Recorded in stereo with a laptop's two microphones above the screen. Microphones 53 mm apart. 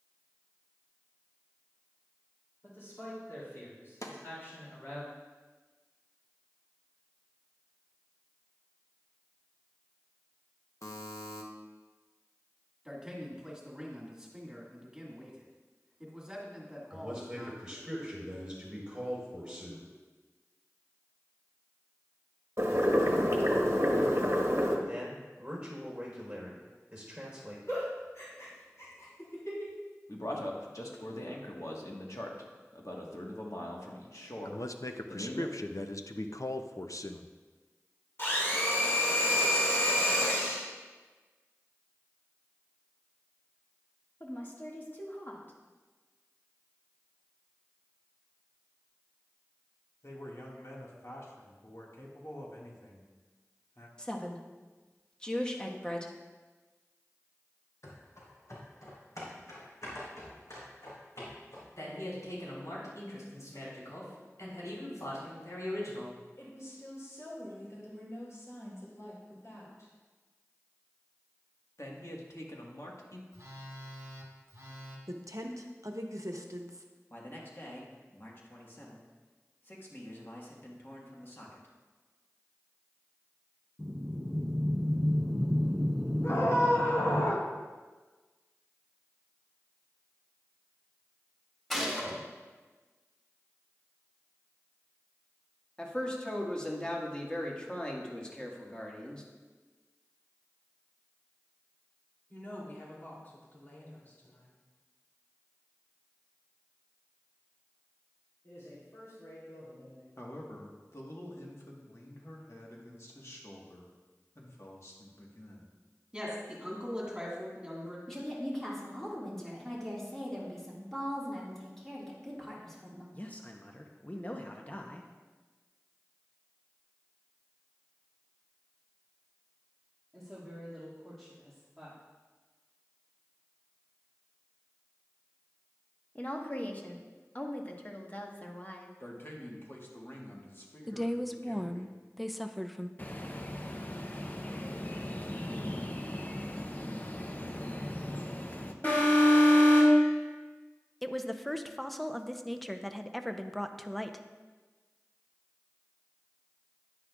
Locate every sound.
2.6 s a man speaking: 55° left (ahead or behind), 3 m
4.0 s a snare drum: 75° left (ahead or behind), 0.9 m
10.8 s a buzzer: 70° left (ahead or behind), 0.9 m
12.8 s a man speaking: 10° right (ahead or behind), 1.8 m
16.9 s a man speaking: 15° right (ahead or behind), 4 m
22.6 s boiling: 55° right (ahead or behind), 1.3 m
24.9 s a man speaking: 20° right (ahead or behind), 4 m
27.7 s a giggle: 75° left (ahead or behind), 3 m
30.1 s a man speaking: 80° left, 1.4 m
34.5 s a man speaking: 80° left, 0.6 m
38.2 s a blender: 50° left (ahead or behind), 1.9 m
44.2 s a woman speaking: 40° left (ahead or behind), 1.8 m
50.0 s a man speaking: 60° left (ahead or behind), 1.8 m
54.0 s a woman speaking: 15° left (ahead or behind), 1.3 m
57.8 s running footsteps: 60° left (ahead or behind), 2 m; by 61.7 s 75° left (ahead or behind), 4 m
61.8 s a man speaking: 80° left, 4 m
66.4 s a woman speaking: 70° left (ahead or behind), 4 m
71.8 s a man speaking: 70° left (ahead or behind), 1.5 m
73.3 s a phone buzzing: 65° right (ahead or behind), 1.4 m
75.1 s a woman speaking: 75° right (ahead or behind), 0.8 m
77.1 s a man speaking: 45° left (ahead or behind), 1.4 m
83.8 s breathing: 10° right (ahead or behind), 2 m
86.2 s a scream: 60° left (ahead or behind), 1.7 m
91.7 s a gunshot: 5° left (ahead or behind), 1.8 m
95.8 s a man speaking: 15° left (ahead or behind), 1.8 m
102.3 s a woman speaking: 35° left (ahead or behind), 3 m
108.4 s a man speaking: 80° left, 3 m
110.2 s a man speaking: 60° left (ahead or behind), 1.4 m
116.1 s a woman speaking: 15° right (ahead or behind), 1.7 m
118.1 s a woman speaking: 5° left (ahead or behind), 2.0 m
123.1 s a man speaking: 30° left (ahead or behind), 0.7 m
130.1 s a woman speaking: centre (ahead or behind), 2 m
136.2 s a woman speaking: 30° left (ahead or behind), 1.3 m
139.0 s a man speaking: 45° left (ahead or behind), 1.2 m
140.9 s a woman speaking: centre (ahead or behind), 0.6 m
143.0 s a bird: 30° left (ahead or behind), 0.7 m
148.8 s an alarm: 35° left (ahead or behind), 3 m
151.0 s a woman speaking: centre (ahead or behind), 0.5 m